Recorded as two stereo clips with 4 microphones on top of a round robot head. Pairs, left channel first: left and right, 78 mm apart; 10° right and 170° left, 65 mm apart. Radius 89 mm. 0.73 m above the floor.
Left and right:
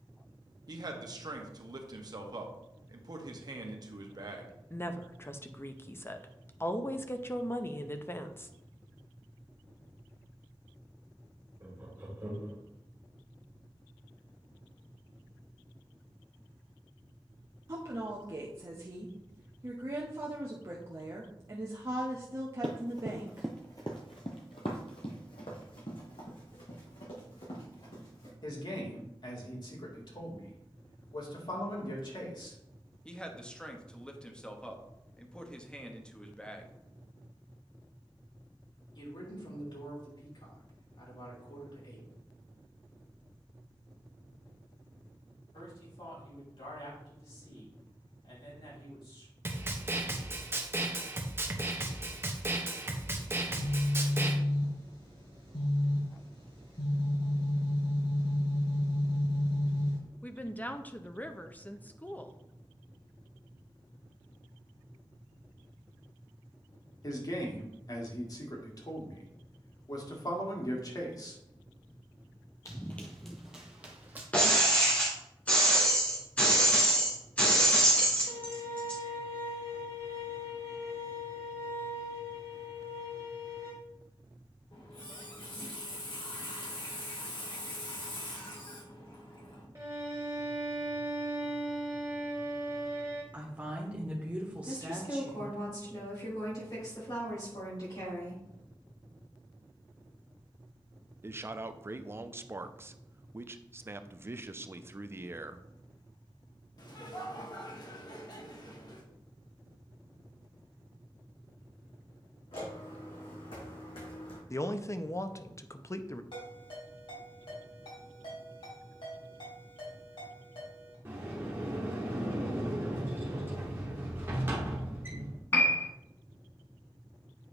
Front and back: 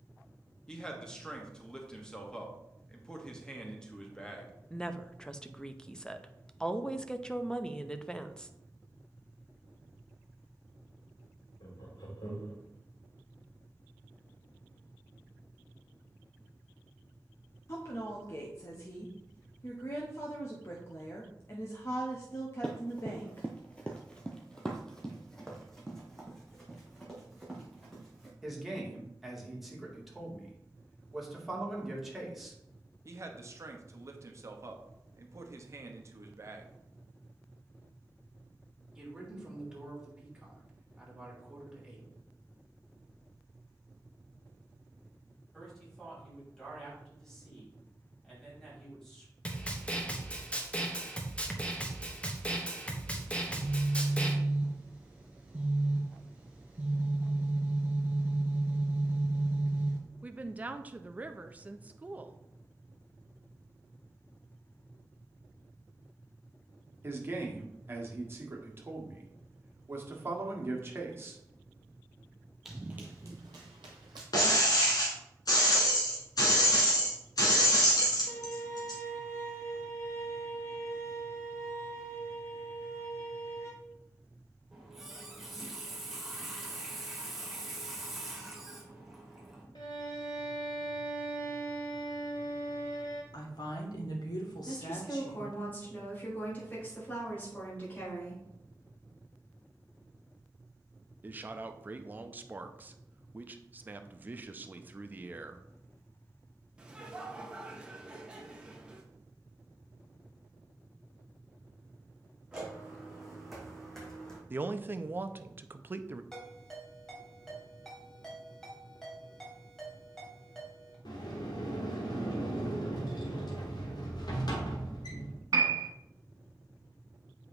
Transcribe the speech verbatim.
He had the strength to lift himself up and put his hand into his bag. Never trust a Greek, he said. Always get your money in advance. Up in Aldgate, says he. Your grandfather was a bricklayer, and his hod is still kept in the bank. His game, as he'd secretly told me, was to follow and give chase. He had the strength to lift himself up and put his hand into his bag. He had ridden from the door of the Peacock at about a quarter to eight. First he thought he would dart out to the sea, and then that he would We've been down to the river since school. His game, as he'd secretly told me, was to follow and give chase. Mister Skillcorn wants to know if you're going to fix the flowers for him to carry. It shot out great long sparks, which snapped viciously through the air. The only thing wanting to complete the...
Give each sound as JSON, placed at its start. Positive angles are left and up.
{"t": 0.7, "sound": "a man speaking", "azimuth_deg": -85, "distance_m": 1.3}
{"t": 4.7, "sound": "a woman speaking", "azimuth_deg": 60, "distance_m": 0.7}
{"t": 11.6, "sound": "laughter", "azimuth_deg": -25, "distance_m": 3.0}
{"t": 17.7, "sound": "a woman speaking", "azimuth_deg": -45, "distance_m": 1.0}
{"t": 22.6, "sound": "running footsteps", "azimuth_deg": -90, "distance_m": 0.9}
{"t": 28.4, "sound": "a man speaking", "azimuth_deg": 85, "distance_m": 2.5}
{"t": 33.0, "sound": "a man speaking", "azimuth_deg": 165, "distance_m": 1.2}
{"t": 39.0, "sound": "a man speaking", "azimuth_deg": 90, "distance_m": 3.0}
{"t": 45.5, "sound": "a man speaking", "azimuth_deg": 75, "distance_m": 4.0}
{"t": 49.5, "sound": "a snare drum", "azimuth_deg": -65, "distance_m": 1.2}
{"t": 53.4, "sound": "a phone buzzing", "azimuth_deg": 105, "distance_m": 4.0}
{"t": 60.2, "sound": "a woman speaking", "azimuth_deg": 135, "distance_m": 0.6}
{"t": 67.0, "sound": "a man speaking", "azimuth_deg": 120, "distance_m": 1.8}
{"t": 72.7, "sound": "running footsteps", "azimuth_deg": 90, "distance_m": 0.7}
{"t": 74.3, "sound": "breaking glass", "azimuth_deg": 15, "distance_m": 2.0}
{"t": 78.3, "sound": "a violin", "azimuth_deg": 40, "distance_m": 4.0}
{"t": 84.7, "sound": "a running tap", "azimuth_deg": 85, "distance_m": 2.0}
{"t": 89.8, "sound": "a violin", "azimuth_deg": -25, "distance_m": 0.5}
{"t": 93.3, "sound": "a woman speaking", "azimuth_deg": -15, "distance_m": 1.9}
{"t": 94.7, "sound": "a woman speaking", "azimuth_deg": 55, "distance_m": 4.0}
{"t": 101.2, "sound": "a man speaking", "azimuth_deg": -140, "distance_m": 0.6}
{"t": 106.8, "sound": "laughter", "azimuth_deg": 100, "distance_m": 1.9}
{"t": 112.5, "sound": "footsteps", "azimuth_deg": 90, "distance_m": 3.5}
{"t": 114.5, "sound": "a man speaking", "azimuth_deg": 125, "distance_m": 0.6}
{"t": 116.3, "sound": "a ringtone", "azimuth_deg": 75, "distance_m": 3.0}
{"t": 121.0, "sound": "a sliding door", "azimuth_deg": -25, "distance_m": 1.1}
{"t": 125.5, "sound": "a piano", "azimuth_deg": 145, "distance_m": 1.1}